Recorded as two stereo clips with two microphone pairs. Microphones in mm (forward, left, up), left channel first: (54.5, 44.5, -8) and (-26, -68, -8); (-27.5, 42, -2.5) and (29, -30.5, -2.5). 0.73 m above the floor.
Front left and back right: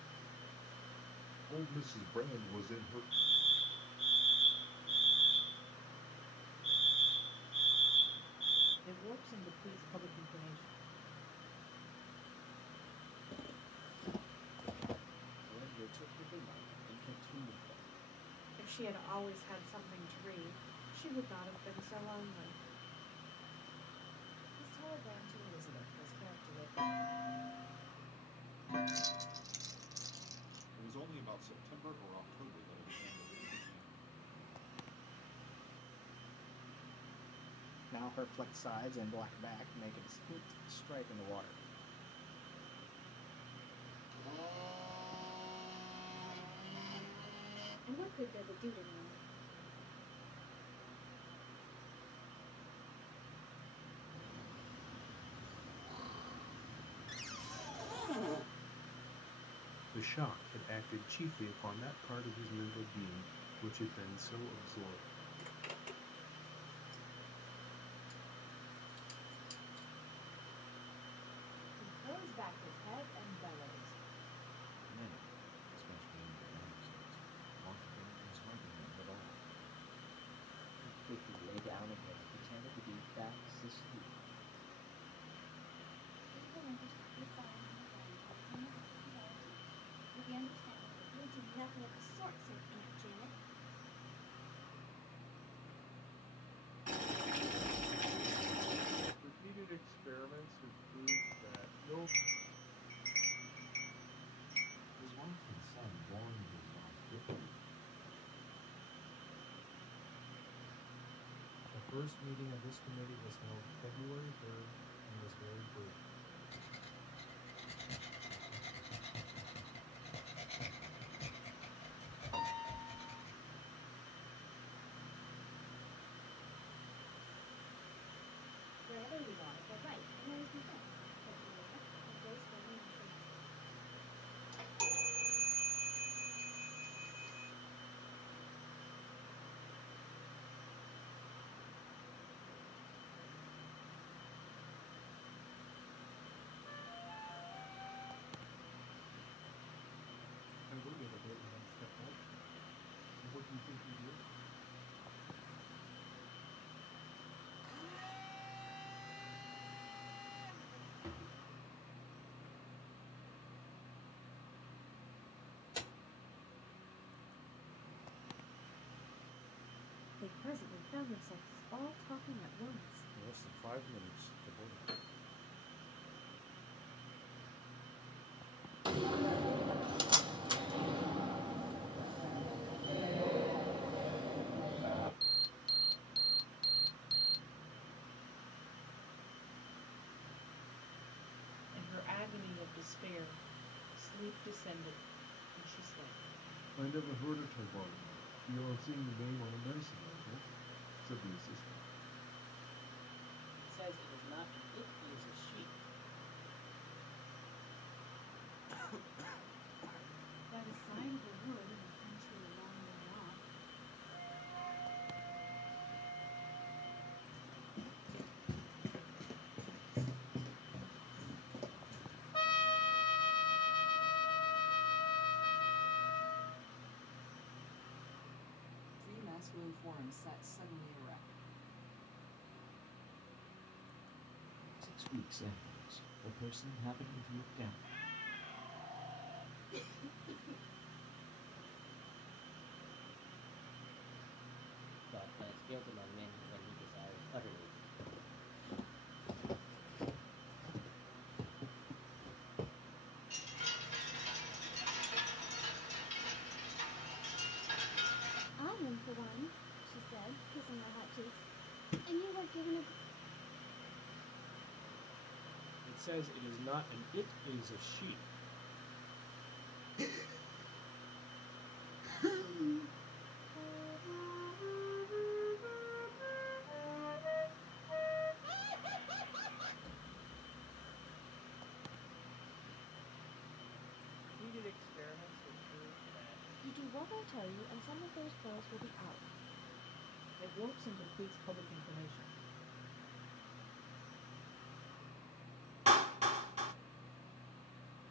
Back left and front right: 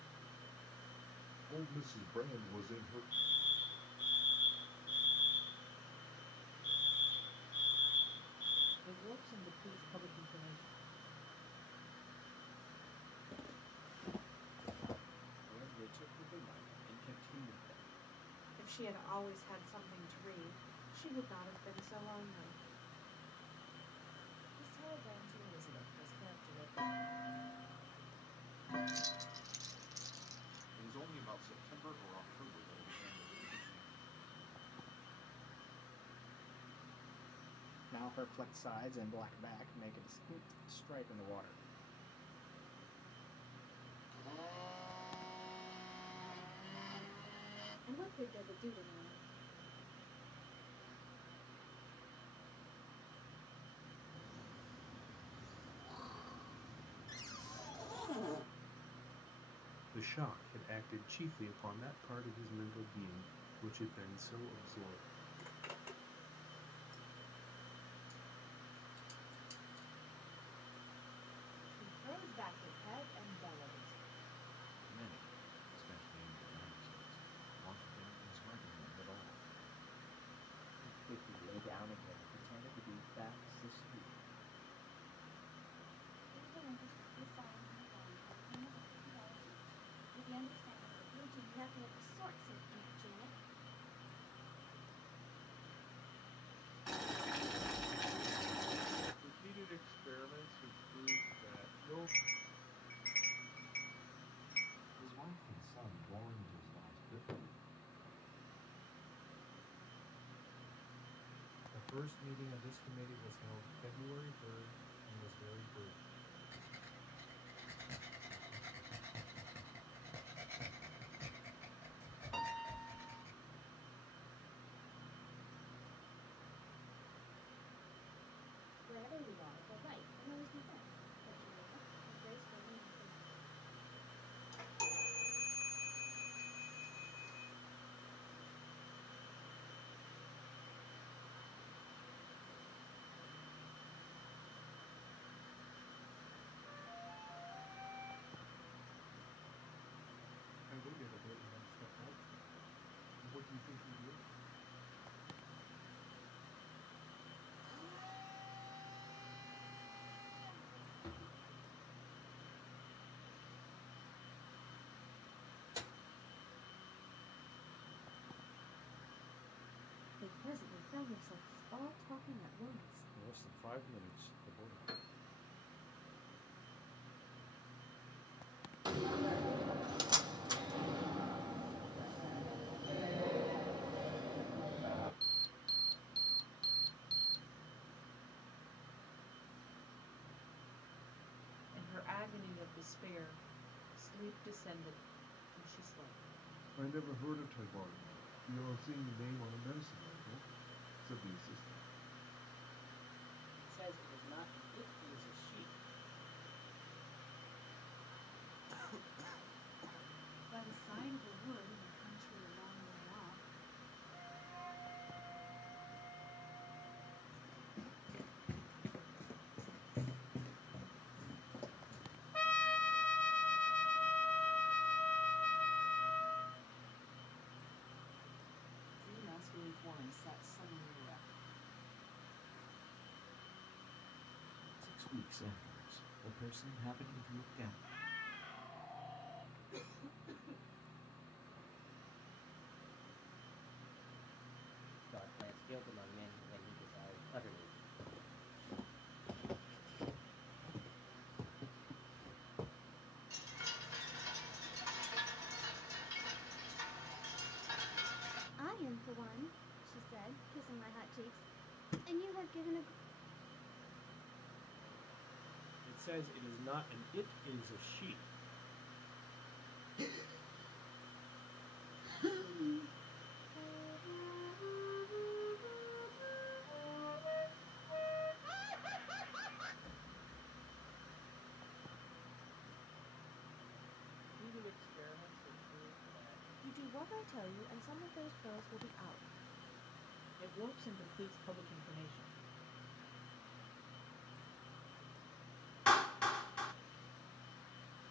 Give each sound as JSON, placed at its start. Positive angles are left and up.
{"t": 1.5, "sound": "a man speaking", "azimuth_deg": -40, "distance_m": 0.8}
{"t": 3.1, "sound": "a fire alarm", "azimuth_deg": -45, "distance_m": 1.4}
{"t": 8.8, "sound": "a man speaking", "azimuth_deg": -20, "distance_m": 0.7}
{"t": 13.3, "sound": "footsteps", "azimuth_deg": 30, "distance_m": 1.1}
{"t": 15.5, "sound": "a man speaking", "azimuth_deg": -170, "distance_m": 1.2}
{"t": 18.6, "sound": "a woman speaking", "azimuth_deg": 165, "distance_m": 1.5}
{"t": 24.6, "sound": "a woman speaking", "azimuth_deg": 0, "distance_m": 1.5}
{"t": 26.8, "sound": "a clunk", "azimuth_deg": 85, "distance_m": 1.2}
{"t": 28.9, "sound": "keys jangling", "azimuth_deg": -75, "distance_m": 0.5}
{"t": 30.8, "sound": "a man speaking", "azimuth_deg": -155, "distance_m": 1.4}
{"t": 32.9, "sound": "a squeak", "azimuth_deg": 25, "distance_m": 0.6}
{"t": 37.9, "sound": "a man speaking", "azimuth_deg": 105, "distance_m": 0.7}
{"t": 44.1, "sound": "a blender", "azimuth_deg": -160, "distance_m": 1.3}
{"t": 47.9, "sound": "a woman speaking", "azimuth_deg": -100, "distance_m": 1.4}
{"t": 54.1, "sound": "laughter", "azimuth_deg": -140, "distance_m": 0.9}
{"t": 57.1, "sound": "a cupboard door", "azimuth_deg": 140, "distance_m": 1.0}
{"t": 59.9, "sound": "a man speaking", "azimuth_deg": -5, "distance_m": 0.6}
{"t": 65.4, "sound": "a zipper", "azimuth_deg": -110, "distance_m": 2.0}
{"t": 71.8, "sound": "a woman speaking", "azimuth_deg": -170, "distance_m": 1.2}
{"t": 74.9, "sound": "a man speaking", "azimuth_deg": -155, "distance_m": 0.7}
{"t": 80.8, "sound": "a man speaking", "azimuth_deg": -170, "distance_m": 1.2}
{"t": 86.3, "sound": "a woman speaking", "azimuth_deg": -110, "distance_m": 2.0}
{"t": 91.1, "sound": "a woman speaking", "azimuth_deg": -90, "distance_m": 1.5}
{"t": 96.9, "sound": "boiling", "azimuth_deg": -140, "distance_m": 1.9}
{"t": 99.2, "sound": "a man speaking", "azimuth_deg": -155, "distance_m": 0.9}
{"t": 101.1, "sound": "a bell", "azimuth_deg": -165, "distance_m": 0.8}
{"t": 105.0, "sound": "a man speaking", "azimuth_deg": -155, "distance_m": 2.0}
{"t": 107.3, "sound": "a thud", "azimuth_deg": -150, "distance_m": 0.5}
{"t": 111.7, "sound": "a man speaking", "azimuth_deg": 5, "distance_m": 1.4}
{"t": 116.5, "sound": "breathing", "azimuth_deg": 10, "distance_m": 0.7}
{"t": 122.3, "sound": "a piano", "azimuth_deg": -150, "distance_m": 1.0}
{"t": 128.9, "sound": "a woman speaking", "azimuth_deg": -55, "distance_m": 1.5}
{"t": 134.5, "sound": "a chime", "azimuth_deg": 180, "distance_m": 1.5}
{"t": 146.6, "sound": "a flute", "azimuth_deg": 0, "distance_m": 1.5}
{"t": 150.7, "sound": "a man speaking", "azimuth_deg": 15, "distance_m": 1.0}
{"t": 157.6, "sound": "a blender", "azimuth_deg": -40, "distance_m": 0.7}
{"t": 161.0, "sound": "a drawer", "azimuth_deg": 170, "distance_m": 0.6}
{"t": 165.7, "sound": "tearing paper", "azimuth_deg": -5, "distance_m": 1.3}
{"t": 170.2, "sound": "a woman speaking", "azimuth_deg": -15, "distance_m": 1.0}
{"t": 173.2, "sound": "a man speaking", "azimuth_deg": 175, "distance_m": 0.6}
{"t": 174.9, "sound": "a piano", "azimuth_deg": -80, "distance_m": 1.6}
{"t": 178.8, "sound": "a door slam", "azimuth_deg": -75, "distance_m": 0.6}
{"t": 185.2, "sound": "an alarm", "azimuth_deg": -35, "distance_m": 0.6}
{"t": 191.7, "sound": "a woman speaking", "azimuth_deg": -110, "distance_m": 1.2}
{"t": 196.8, "sound": "a man speaking", "azimuth_deg": 15, "distance_m": 1.1}
{"t": 203.6, "sound": "a man speaking", "azimuth_deg": 175, "distance_m": 1.8}
{"t": 208.7, "sound": "a cough", "azimuth_deg": -15, "distance_m": 0.7}
{"t": 210.5, "sound": "a woman speaking", "azimuth_deg": 35, "distance_m": 1.4}
{"t": 214.1, "sound": "a flute", "azimuth_deg": -125, "distance_m": 2.0}
{"t": 217.3, "sound": "running footsteps", "azimuth_deg": 45, "distance_m": 1.2}
{"t": 222.3, "sound": "a trumpet", "azimuth_deg": 60, "distance_m": 0.6}
{"t": 229.0, "sound": "a woman speaking", "azimuth_deg": 180, "distance_m": 2.0}
{"t": 234.8, "sound": "a man speaking", "azimuth_deg": -95, "distance_m": 1.2}
{"t": 237.8, "sound": "a cat meowing", "azimuth_deg": -155, "distance_m": 1.8}
{"t": 239.7, "sound": "a cough", "azimuth_deg": -115, "distance_m": 2.5}
{"t": 245.1, "sound": "a man speaking", "azimuth_deg": -170, "distance_m": 1.1}
{"t": 248.0, "sound": "footsteps", "azimuth_deg": 70, "distance_m": 1.5}
{"t": 253.3, "sound": "a chime", "azimuth_deg": -105, "distance_m": 1.9}
{"t": 258.6, "sound": "a woman speaking", "azimuth_deg": 30, "distance_m": 0.5}
{"t": 261.9, "sound": "a thud", "azimuth_deg": 80, "distance_m": 0.6}
{"t": 265.9, "sound": "a man speaking", "azimuth_deg": -95, "distance_m": 0.6}
{"t": 270.0, "sound": "a gasp", "azimuth_deg": -65, "distance_m": 0.6}
{"t": 273.6, "sound": "a flute", "azimuth_deg": 130, "distance_m": 0.8}
{"t": 278.4, "sound": "laughter", "azimuth_deg": -130, "distance_m": 1.1}
{"t": 279.8, "sound": "an explosion", "azimuth_deg": 90, "distance_m": 0.7}
{"t": 284.2, "sound": "a man speaking", "azimuth_deg": -25, "distance_m": 1.0}
{"t": 286.6, "sound": "a woman speaking", "azimuth_deg": 85, "distance_m": 0.6}
{"t": 290.4, "sound": "a man speaking", "azimuth_deg": -160, "distance_m": 0.8}
{"t": 295.9, "sound": "a clap", "azimuth_deg": -155, "distance_m": 1.8}